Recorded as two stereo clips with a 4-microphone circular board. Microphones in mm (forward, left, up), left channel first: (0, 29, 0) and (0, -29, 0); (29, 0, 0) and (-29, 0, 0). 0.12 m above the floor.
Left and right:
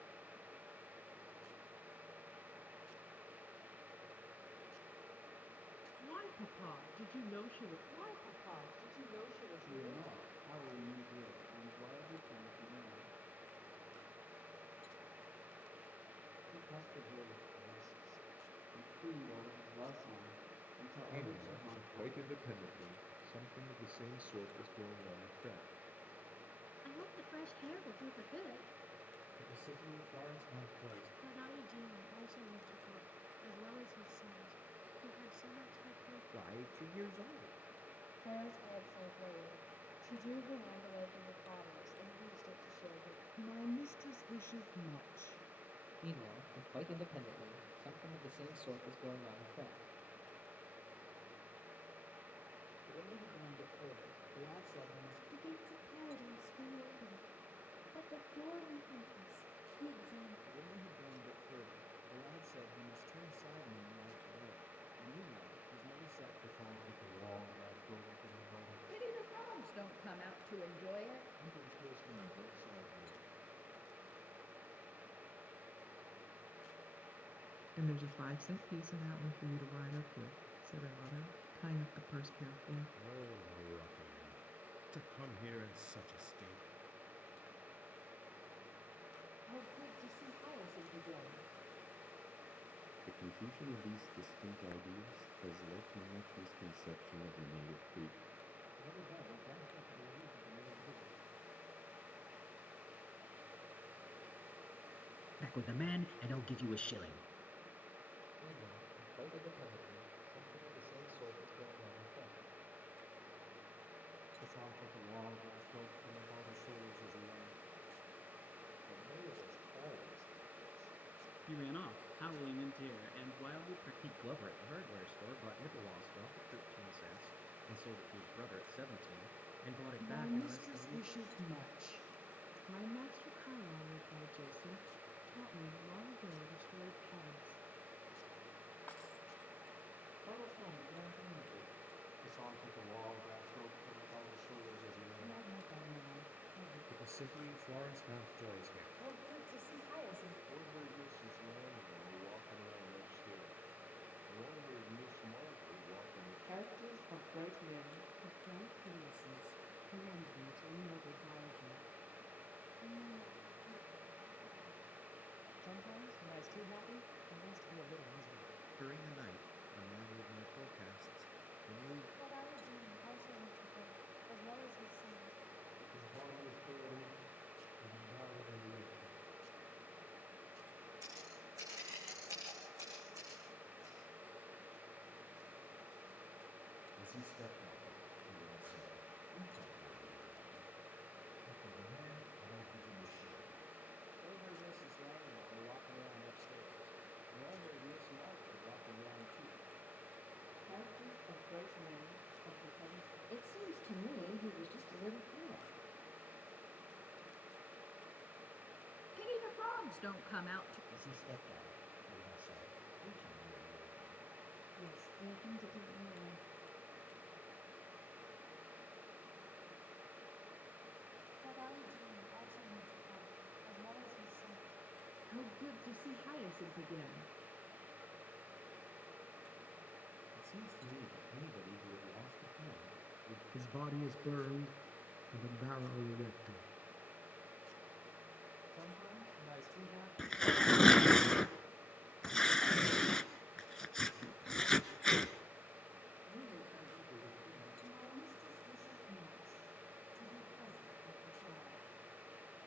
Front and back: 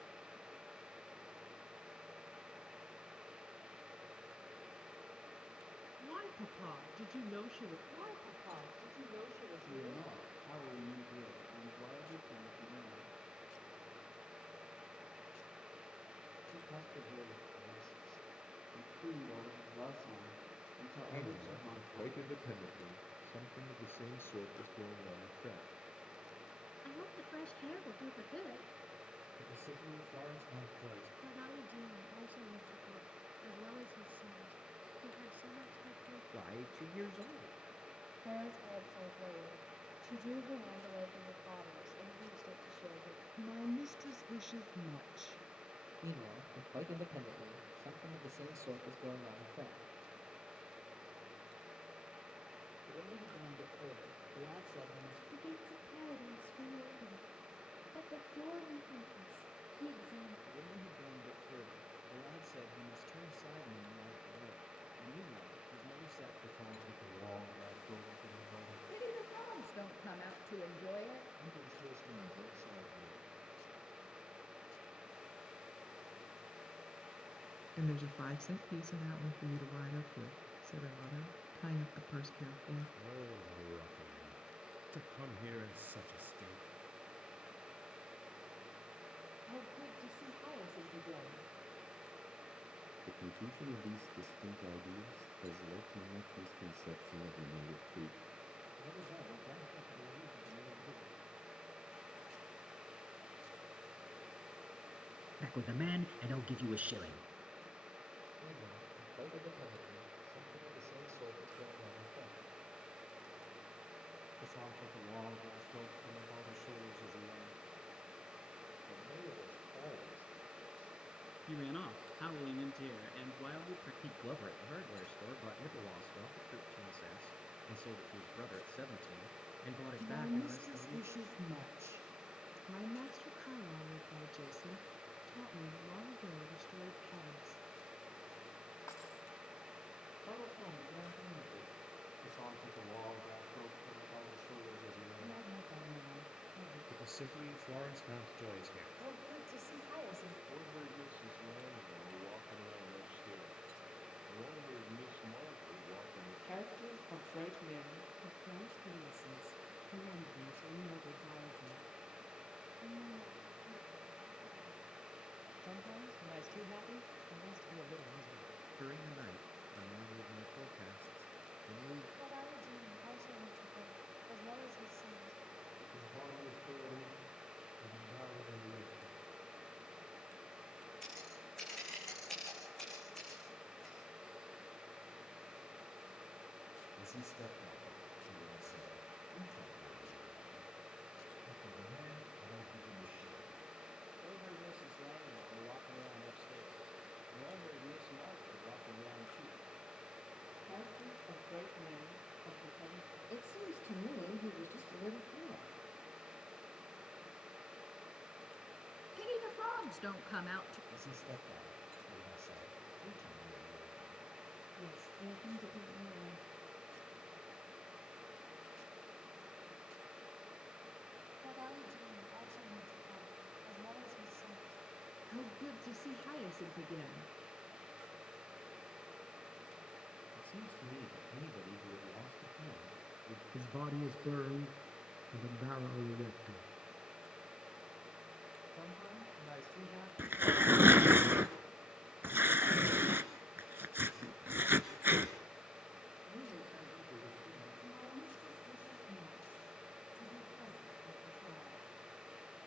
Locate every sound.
6.0 s a woman speaking: 110° left, 1.5 m
7.9 s a woman speaking: 170° right, 5 m
9.7 s a man speaking: 60° right, 5 m
16.5 s a man speaking: 75° right, 6 m
21.1 s a man speaking: 30° right, 2.5 m
26.8 s a woman speaking: 45° left, 1.6 m
29.4 s a man speaking: 145° right, 3 m
31.2 s a woman speaking: 150° right, 1.2 m
36.3 s a man speaking: 100° right, 1.6 m
38.2 s a woman speaking: 100° left, 4.5 m
43.4 s a woman speaking: 100° left, 1.5 m
46.0 s a man speaking: 155° right, 3.5 m
52.9 s a man speaking: 110° left, 5 m
55.3 s a woman speaking: 55° left, 3 m
60.5 s a man speaking: 90° right, 1.9 m
66.4 s a man speaking: 40° left, 4.5 m
68.9 s a woman speaking: 20° left, 1.9 m
71.4 s a man speaking: 145° right, 5 m
77.8 s a woman speaking: 55° right, 1.4 m
83.0 s a man speaking: 150° right, 1.3 m
89.5 s a woman speaking: 105° right, 5 m
93.1 s a man speaking: 160° right, 2 m
98.8 s a man speaking: 120° right, 4.5 m
105.4 s a man speaking: 145° left, 1.3 m
108.4 s a man speaking: 145° right, 6 m
114.4 s a man speaking: 85° right, 3.5 m
118.9 s a man speaking: 55° right, 5 m
121.5 s a man speaking: 65° left, 1.6 m
124.0 s a man speaking: 45° right, 1.5 m
130.0 s a woman speaking: 160° right, 2.5 m
132.7 s a woman speaking: 100° right, 1.6 m
138.9 s breaking glass: 30° left, 7.5 m
140.2 s a man speaking: 65° right, 5.5 m
142.2 s a man speaking: straight ahead, 5.5 m
145.2 s a woman speaking: 160° right, 5.5 m
146.9 s a man speaking: 95° right, 2.5 m
149.0 s a woman speaking: 145° right, 6 m
150.5 s a man speaking: 120° right, 3 m
156.4 s a woman speaking: 75° right, 3.5 m
158.2 s a woman speaking: 20° right, 3 m
162.8 s a woman speaking: 145° left, 2.5 m
165.6 s a man speaking: 110° left, 2.5 m
168.8 s a man speaking: 170° right, 1.9 m
172.2 s a woman speaking: 145° left, 5.5 m
175.9 s a man speaking: 80° right, 7 m
181.0 s scissors: 80° right, 9 m
187.0 s a man speaking: 30° right, 8.5 m
191.4 s a man speaking: 125° right, 9 m
194.2 s a man speaking: 110° right, 4 m
200.6 s a woman speaking: 75° right, 4 m
203.3 s a woman speaking: 35° left, 5 m
209.2 s a woman speaking: 85° left, 1.1 m
210.9 s a man speaking: 150° right, 3.5 m
214.8 s a woman speaking: 95° left, 2.5 m
221.4 s a woman speaking: 140° right, 6.5 m
225.3 s a woman speaking: 75° right, 1.4 m
230.3 s a man speaking: 60° right, 2.5 m
233.5 s a man speaking: straight behind, 1.4 m
238.7 s a man speaking: 70° right, 6 m
240.2 s tearing paper: 165° left, 1.0 m
246.3 s a man speaking: 120° right, 8.5 m
247.8 s a woman speaking: 50° right, 7.5 m